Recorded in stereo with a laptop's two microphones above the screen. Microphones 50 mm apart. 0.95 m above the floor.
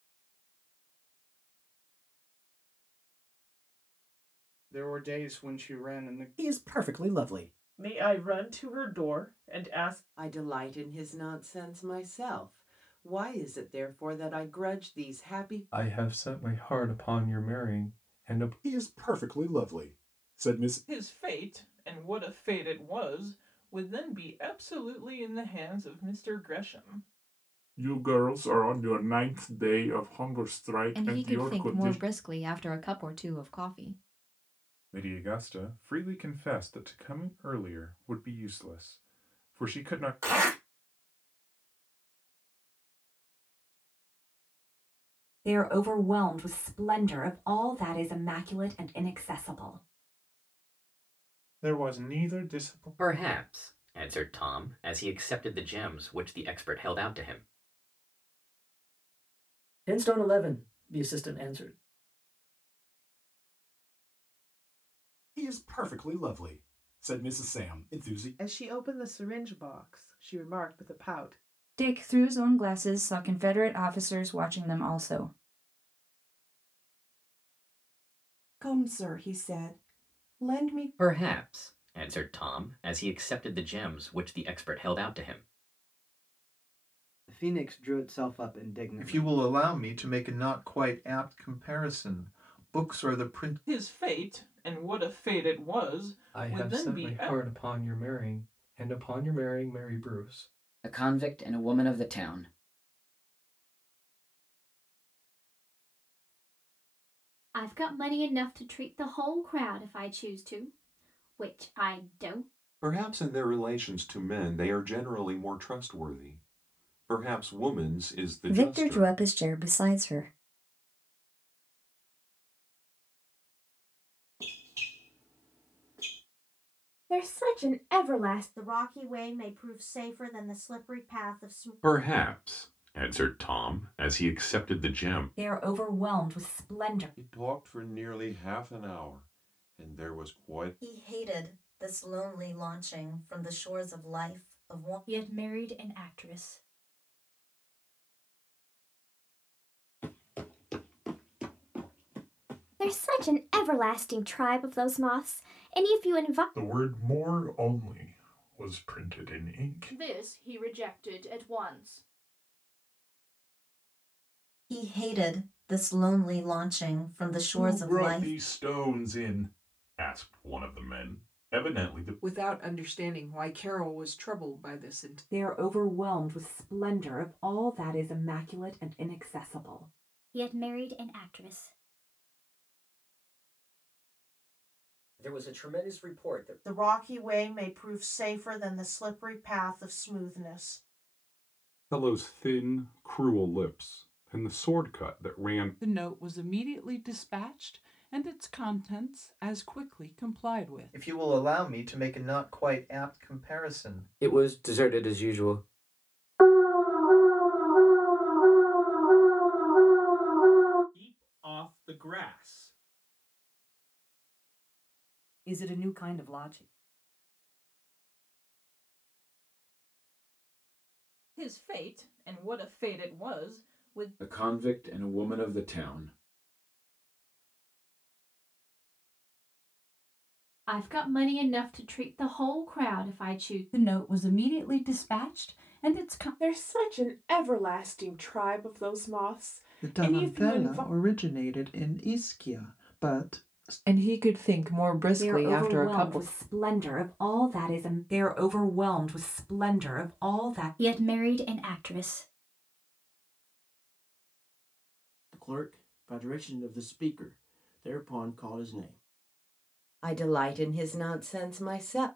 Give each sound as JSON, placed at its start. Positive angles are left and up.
{"t": 4.7, "sound": "a man speaking", "side_deg": -65, "distance_m": 1.7}
{"t": 6.4, "sound": "a man speaking", "side_deg": -50, "distance_m": 0.5}
{"t": 7.8, "sound": "a woman speaking", "side_deg": -70, "distance_m": 1.9}
{"t": 10.2, "sound": "a woman speaking", "side_deg": -10, "distance_m": 0.8}
{"t": 15.7, "sound": "a man speaking", "side_deg": 45, "distance_m": 0.7}
{"t": 18.6, "sound": "a man speaking", "side_deg": -75, "distance_m": 0.9}
{"t": 20.9, "sound": "a woman speaking", "side_deg": -65, "distance_m": 1.8}
{"t": 27.8, "sound": "a woman speaking", "side_deg": -65, "distance_m": 1.1}
{"t": 30.9, "sound": "a woman speaking", "side_deg": -5, "distance_m": 0.5}
{"t": 34.9, "sound": "a man speaking", "side_deg": -40, "distance_m": 0.8}
{"t": 40.2, "sound": "a zipper", "side_deg": -75, "distance_m": 1.9}
{"t": 45.5, "sound": "a woman speaking", "side_deg": -70, "distance_m": 1.9}
{"t": 51.6, "sound": "a man speaking", "side_deg": -30, "distance_m": 1.2}
{"t": 53.0, "sound": "a man speaking", "side_deg": -25, "distance_m": 1.0}
{"t": 59.9, "sound": "a man speaking", "side_deg": -30, "distance_m": 1.4}
{"t": 65.4, "sound": "a man speaking", "side_deg": -65, "distance_m": 2.0}
{"t": 68.4, "sound": "a woman speaking", "side_deg": -15, "distance_m": 0.6}
{"t": 71.8, "sound": "a woman speaking", "side_deg": -65, "distance_m": 0.6}
{"t": 78.6, "sound": "a woman speaking", "side_deg": -25, "distance_m": 0.8}
{"t": 81.0, "sound": "a man speaking", "side_deg": -20, "distance_m": 1.1}
{"t": 87.3, "sound": "a man speaking", "side_deg": 25, "distance_m": 0.6}
{"t": 89.0, "sound": "a man speaking", "side_deg": -50, "distance_m": 1.1}
{"t": 93.7, "sound": "a woman speaking", "side_deg": -70, "distance_m": 1.4}
{"t": 96.3, "sound": "a man speaking", "side_deg": 0, "distance_m": 1.0}
{"t": 100.8, "sound": "a man speaking", "side_deg": 15, "distance_m": 0.9}
{"t": 107.5, "sound": "a woman speaking", "side_deg": -80, "distance_m": 1.5}
{"t": 112.8, "sound": "a man speaking", "side_deg": -40, "distance_m": 1.3}
{"t": 118.5, "sound": "a woman speaking", "side_deg": -50, "distance_m": 0.5}
{"t": 124.4, "sound": "a squeak", "side_deg": -75, "distance_m": 0.8}
{"t": 127.1, "sound": "a woman speaking", "side_deg": -30, "distance_m": 1.1}
{"t": 128.6, "sound": "a woman speaking", "side_deg": -30, "distance_m": 0.9}
{"t": 131.8, "sound": "a man speaking", "side_deg": 25, "distance_m": 0.7}
{"t": 135.4, "sound": "a woman speaking", "side_deg": -20, "distance_m": 1.0}
{"t": 137.2, "sound": "a man speaking", "side_deg": -10, "distance_m": 0.6}
{"t": 140.8, "sound": "a woman speaking", "side_deg": -65, "distance_m": 2.0}
{"t": 145.1, "sound": "a woman speaking", "side_deg": -60, "distance_m": 1.4}
{"t": 150.0, "sound": "footsteps", "side_deg": 40, "distance_m": 1.2}
{"t": 152.8, "sound": "a woman speaking", "side_deg": -5, "distance_m": 0.5}
{"t": 156.6, "sound": "a man speaking", "side_deg": -55, "distance_m": 1.7}
{"t": 159.9, "sound": "a woman speaking", "side_deg": -35, "distance_m": 1.1}
{"t": 164.7, "sound": "a woman speaking", "side_deg": -15, "distance_m": 1.2}
{"t": 167.5, "sound": "a man speaking", "side_deg": -70, "distance_m": 2.0}
{"t": 172.2, "sound": "a woman speaking", "side_deg": -30, "distance_m": 1.1}
{"t": 175.3, "sound": "a woman speaking", "side_deg": -70, "distance_m": 0.9}
{"t": 180.3, "sound": "a woman speaking", "side_deg": -40, "distance_m": 0.9}
{"t": 185.2, "sound": "a man speaking", "side_deg": -45, "distance_m": 1.6}
{"t": 186.7, "sound": "a woman speaking", "side_deg": -70, "distance_m": 1.8}
{"t": 191.9, "sound": "a man speaking", "side_deg": 60, "distance_m": 0.6}
{"t": 195.8, "sound": "a woman speaking", "side_deg": -10, "distance_m": 0.6}
{"t": 200.9, "sound": "a man speaking", "side_deg": -70, "distance_m": 2.0}
{"t": 204.2, "sound": "a man speaking", "side_deg": 60, "distance_m": 0.6}
{"t": 206.4, "sound": "an alarm", "side_deg": 5, "distance_m": 0.8}
{"t": 210.9, "sound": "a man speaking", "side_deg": -75, "distance_m": 1.9}
{"t": 215.5, "sound": "a man speaking", "side_deg": 40, "distance_m": 0.7}
{"t": 221.4, "sound": "a woman speaking", "side_deg": -65, "distance_m": 0.8}
{"t": 224.2, "sound": "a man speaking", "side_deg": -80, "distance_m": 1.6}
{"t": 230.7, "sound": "a woman speaking", "side_deg": -40, "distance_m": 0.9}
{"t": 233.7, "sound": "a woman speaking", "side_deg": 50, "distance_m": 0.7}
{"t": 236.4, "sound": "a woman speaking", "side_deg": -45, "distance_m": 1.5}
{"t": 239.8, "sound": "a woman speaking", "side_deg": 30, "distance_m": 0.6}
{"t": 243.9, "sound": "a woman speaking", "side_deg": -60, "distance_m": 0.6}
{"t": 245.2, "sound": "a woman speaking", "side_deg": -65, "distance_m": 1.0}
{"t": 248.1, "sound": "a woman speaking", "side_deg": -20, "distance_m": 1.8}
{"t": 250.8, "sound": "a woman speaking", "side_deg": -50, "distance_m": 1.3}
{"t": 255.3, "sound": "a man speaking", "side_deg": -10, "distance_m": 0.9}
{"t": 260.0, "sound": "a woman speaking", "side_deg": 10, "distance_m": 0.7}